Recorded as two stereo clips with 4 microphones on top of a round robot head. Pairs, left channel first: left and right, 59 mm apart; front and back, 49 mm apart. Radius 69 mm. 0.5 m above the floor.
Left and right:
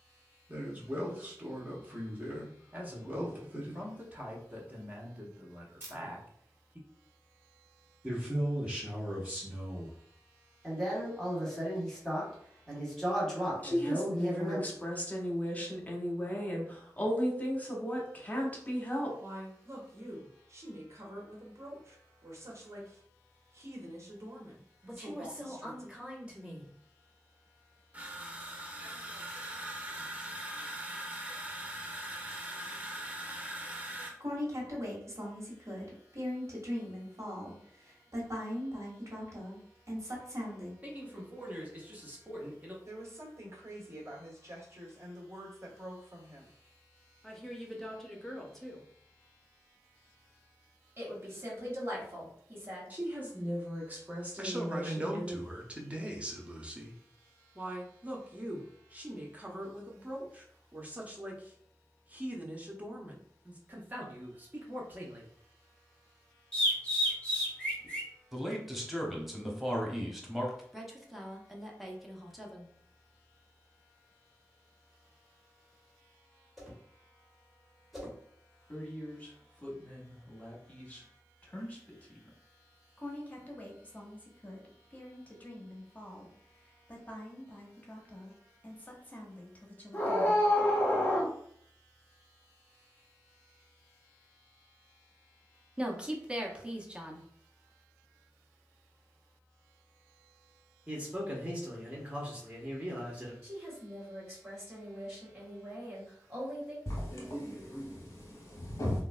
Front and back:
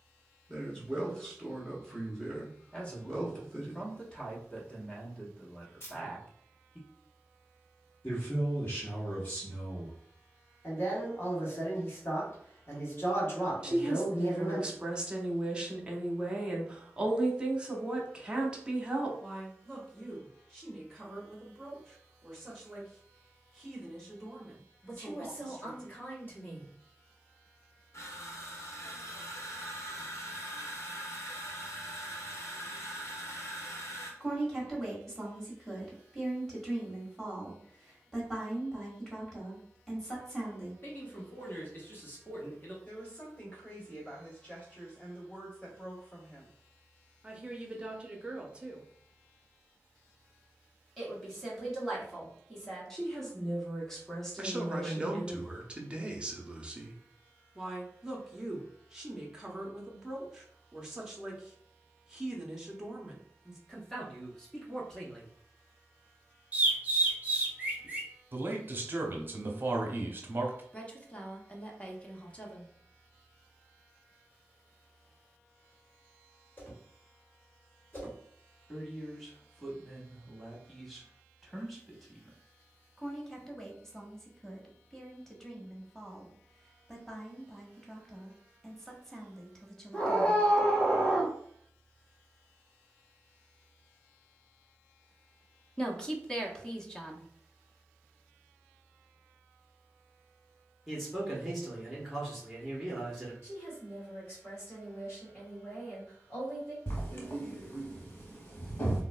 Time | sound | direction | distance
0.5 | a man speaking | 65° right | 1.1 m
2.7 | a man speaking | 45° right | 1.0 m
5.8 | a camera shutter | 40° right | 1.5 m
8.0 | a man speaking | 30° right | 1.0 m
10.6 | a man speaking | 10° left | 1.4 m
13.6 | a woman speaking | 125° left | 0.9 m
19.2 | a woman speaking | 80° right | 1.0 m
24.9 | a woman speaking | 30° right | 1.5 m
27.9 | crushing | 20° right | 0.6 m
34.2 | a woman speaking | 80° right | 1.3 m
40.8 | a man speaking | 35° right | 1.0 m
42.9 | a woman speaking | 60° right | 1.3 m
47.2 | a woman speaking | 165° left | 0.7 m
51.0 | a woman speaking | 80° right | 1.5 m
52.9 | a woman speaking | 70° right | 0.7 m
54.4 | a man speaking | 135° right | 0.7 m
57.5 | a woman speaking | 110° right | 0.7 m
63.7 | a man speaking | 65° right | 0.7 m
66.5 | a bird | 150° left | 0.9 m
68.3 | a man speaking | 175° right | 0.8 m
70.7 | a woman speaking | 5° right | 0.8 m
76.6 | a whoosh | 5° right | 1.5 m
78.7 | a man speaking | 85° left | 1.1 m
83.0 | a woman speaking | 70° left | 0.9 m
89.9 | a scream | 55° left | 1.1 m
95.8 | a woman speaking | 45° right | 0.7 m
100.9 | a man speaking | 80° right | 0.9 m
103.4 | a woman speaking | 25° right | 1.8 m
106.9 | writing | 50° left | 0.9 m